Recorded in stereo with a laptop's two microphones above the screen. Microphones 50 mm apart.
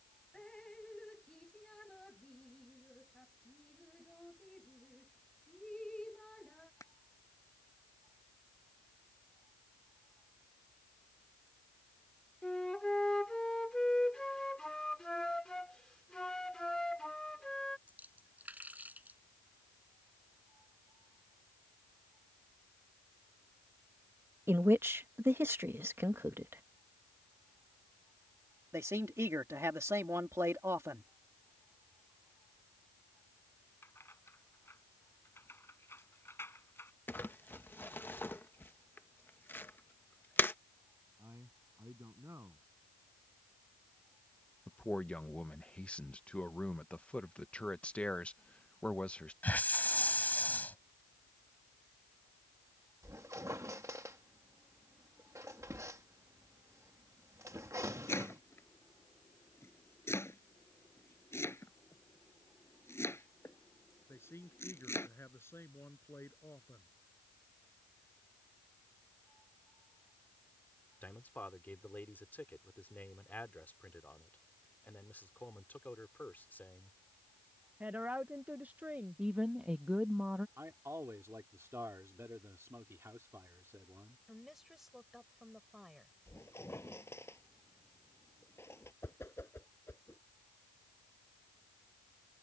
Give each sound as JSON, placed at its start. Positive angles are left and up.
{"t": 0.3, "sound": "dripping", "side_deg": 15}
{"t": 6.8, "sound": "crushing", "side_deg": 85}
{"t": 12.4, "sound": "a flute", "side_deg": 15}
{"t": 17.9, "sound": "a splash", "side_deg": -30}
{"t": 24.5, "sound": "a woman speaking", "side_deg": -50}
{"t": 28.7, "sound": "a man speaking", "side_deg": -70}
{"t": 33.8, "sound": "keys jangling", "side_deg": 55}
{"t": 37.1, "sound": "crumpling", "side_deg": 45}
{"t": 41.2, "sound": "a man speaking", "side_deg": -70}
{"t": 44.7, "sound": "a man speaking", "side_deg": 25}
{"t": 49.4, "sound": "a hiss", "side_deg": 35}
{"t": 53.0, "sound": "a squeak", "side_deg": -80}
{"t": 58.1, "sound": "chopping", "side_deg": 55}
{"t": 64.1, "sound": "a man speaking", "side_deg": 55}
{"t": 71.0, "sound": "a man speaking", "side_deg": 35}
{"t": 77.8, "sound": "a woman speaking", "side_deg": -30}
{"t": 79.2, "sound": "a woman speaking", "side_deg": -20}
{"t": 80.6, "sound": "a man speaking", "side_deg": -60}
{"t": 84.3, "sound": "a woman speaking", "side_deg": -5}
{"t": 86.3, "sound": "a squeak", "side_deg": 60}
{"t": 89.0, "sound": "a whoosh", "side_deg": 60}